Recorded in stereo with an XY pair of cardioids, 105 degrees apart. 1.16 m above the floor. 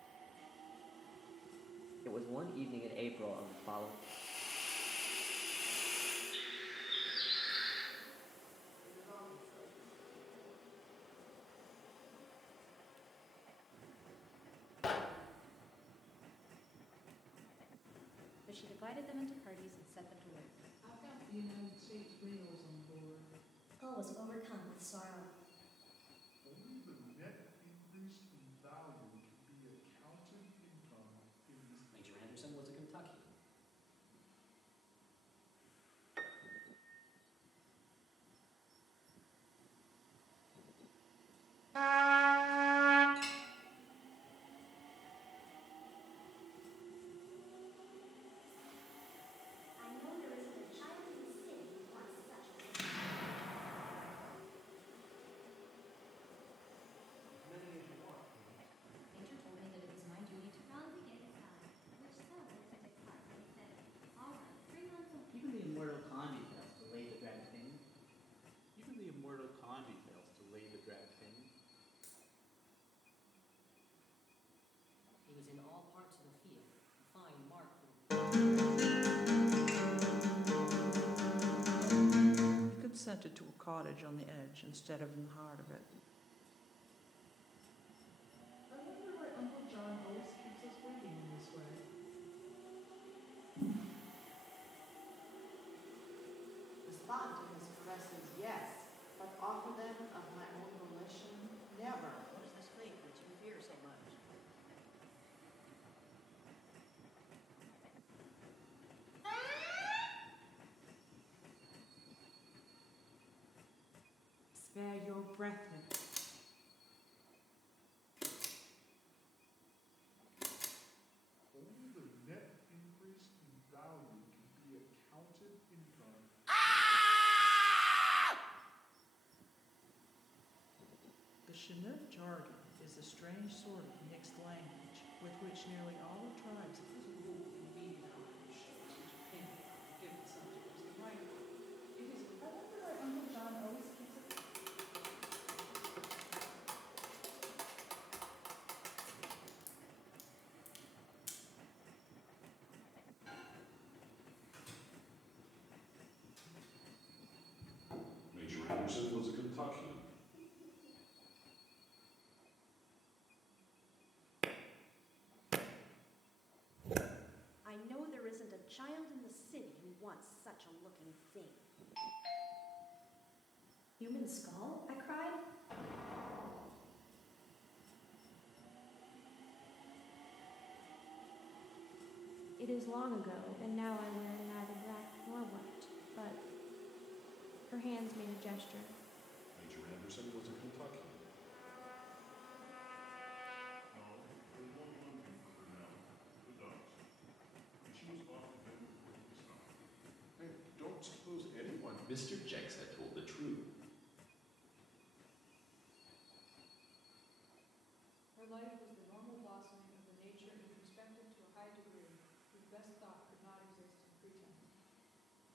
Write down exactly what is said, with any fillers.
It was one evening in April of the following... But she divided them into parties and set them to work. I've got the United States rails on board. Hull was overcome with sorrow. Only the net increase in value to be accounted income is... Major Anderson was a Kentuckian. He was in all parts of the field, a fine mark for... You could send it to a cottage on the edge instead of in the heart of it. I wonder why Uncle John always keeps us waiting in this way. Respond to his caresses, yes, but offer them of my own volition, never. What is this fate that you fear so much? Spare your breath. Only the net increase in value can be accounted income. Ah! The Chinook jargon is a strange sort of mixed language with which nearly all the tribes of the rule in being Irish shows which opinion on a given subject is the right one. It is I wonder why Uncle John always keeps it. Major Anderson was a Kentuckian. I know there isn't a child in the city who wants such a looking thing. Human skull? I cried. It is long ago, and now I wear neither black nor white, but her hands made a gesture. Major Anderson was a Kentuckian. I don't suppose anyone... Mister Jenks had told the truth. Her life was the normal blossoming of the nature introspective to a high degree, whose best thought could not exist in pretense.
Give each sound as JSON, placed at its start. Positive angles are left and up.
{"t": 2.0, "sound": "a man speaking", "azimuth_deg": 10, "distance_m": 0.5}
{"t": 4.0, "sound": "a hiss", "azimuth_deg": 45, "distance_m": 0.8}
{"t": 6.3, "sound": "a bird", "azimuth_deg": 35, "distance_m": 2.5}
{"t": 8.8, "sound": "a woman speaking", "azimuth_deg": 10, "distance_m": 3.0}
{"t": 14.8, "sound": "knocking", "azimuth_deg": 50, "distance_m": 0.6}
{"t": 18.5, "sound": "a woman speaking", "azimuth_deg": 15, "distance_m": 1.0}
{"t": 20.8, "sound": "a woman speaking", "azimuth_deg": 25, "distance_m": 3.0}
{"t": 23.8, "sound": "a woman speaking", "azimuth_deg": 20, "distance_m": 2.5}
{"t": 26.4, "sound": "a man speaking", "azimuth_deg": 60, "distance_m": 2.5}
{"t": 31.9, "sound": "a man speaking", "azimuth_deg": 40, "distance_m": 1.6}
{"t": 36.2, "sound": "a piano", "azimuth_deg": -20, "distance_m": 0.7}
{"t": 41.8, "sound": "a trumpet", "azimuth_deg": -45, "distance_m": 0.8}
{"t": 43.2, "sound": "a clink", "azimuth_deg": 40, "distance_m": 2.0}
{"t": 49.8, "sound": "a woman speaking", "azimuth_deg": 25, "distance_m": 3.5}
{"t": 52.6, "sound": "an explosion", "azimuth_deg": 60, "distance_m": 1.2}
{"t": 57.3, "sound": "a man speaking", "azimuth_deg": 10, "distance_m": 4.0}
{"t": 59.1, "sound": "a woman speaking", "azimuth_deg": 20, "distance_m": 3.0}
{"t": 60.7, "sound": "a woman speaking", "azimuth_deg": 5, "distance_m": 2.0}
{"t": 65.3, "sound": "a man speaking", "azimuth_deg": 45, "distance_m": 1.1}
{"t": 68.8, "sound": "a man speaking", "azimuth_deg": 0, "distance_m": 0.9}
{"t": 72.0, "sound": "a dropped coin", "azimuth_deg": 55, "distance_m": 1.9}
{"t": 75.3, "sound": "a man speaking", "azimuth_deg": 65, "distance_m": 1.4}
{"t": 78.1, "sound": "a guitar", "azimuth_deg": 55, "distance_m": 1.0}
{"t": 82.7, "sound": "a woman speaking", "azimuth_deg": -5, "distance_m": 0.5}
{"t": 88.7, "sound": "a woman speaking", "azimuth_deg": 30, "distance_m": 3.0}
{"t": 93.6, "sound": "a thud", "azimuth_deg": 55, "distance_m": 2.5}
{"t": 96.8, "sound": "a woman speaking", "azimuth_deg": 35, "distance_m": 3.0}
{"t": 102.3, "sound": "a man speaking", "azimuth_deg": 45, "distance_m": 1.3}
{"t": 109.2, "sound": "an alarm", "azimuth_deg": 35, "distance_m": 1.3}
{"t": 114.5, "sound": "a woman speaking", "azimuth_deg": 45, "distance_m": 0.9}
{"t": 115.9, "sound": "a camera shutter", "azimuth_deg": 20, "distance_m": 1.1}
{"t": 121.5, "sound": "a man speaking", "azimuth_deg": 20, "distance_m": 1.4}
{"t": 126.5, "sound": "a scream", "azimuth_deg": 5, "distance_m": 0.7}
{"t": 131.5, "sound": "a woman speaking", "azimuth_deg": 55, "distance_m": 1.0}
{"t": 136.9, "sound": "a woman speaking", "azimuth_deg": 45, "distance_m": 2.5}
{"t": 142.4, "sound": "a woman speaking", "azimuth_deg": 5, "distance_m": 1.7}
{"t": 144.3, "sound": "tapping", "azimuth_deg": -15, "distance_m": 0.7}
{"t": 149.5, "sound": "a crack", "azimuth_deg": 35, "distance_m": 1.3}
{"t": 153.3, "sound": "a microwave", "azimuth_deg": 20, "distance_m": 3.5}
{"t": 158.3, "sound": "a man speaking", "azimuth_deg": 35, "distance_m": 2.5}
{"t": 160.3, "sound": "laughter", "azimuth_deg": 35, "distance_m": 4.0}
{"t": 164.4, "sound": "a clap", "azimuth_deg": -45, "distance_m": 0.5}
{"t": 167.7, "sound": "a woman speaking", "azimuth_deg": 20, "distance_m": 1.0}
{"t": 172.0, "sound": "a doorbell", "azimuth_deg": 45, "distance_m": 1.9}
{"t": 174.0, "sound": "a woman speaking", "azimuth_deg": 65, "distance_m": 1.8}
{"t": 175.7, "sound": "an explosion", "azimuth_deg": 50, "distance_m": 1.1}
{"t": 182.6, "sound": "a woman speaking", "azimuth_deg": 40, "distance_m": 0.6}
{"t": 189.6, "sound": "a man speaking", "azimuth_deg": 20, "distance_m": 1.8}
{"t": 191.5, "sound": "a trumpet", "azimuth_deg": 35, "distance_m": 1.1}
{"t": 193.9, "sound": "a man speaking", "azimuth_deg": 45, "distance_m": 4.0}
{"t": 200.4, "sound": "a man speaking", "azimuth_deg": 45, "distance_m": 2.0}
{"t": 202.1, "sound": "a man speaking", "azimuth_deg": 45, "distance_m": 2.5}
{"t": 208.4, "sound": "a woman speaking", "azimuth_deg": 50, "distance_m": 2.5}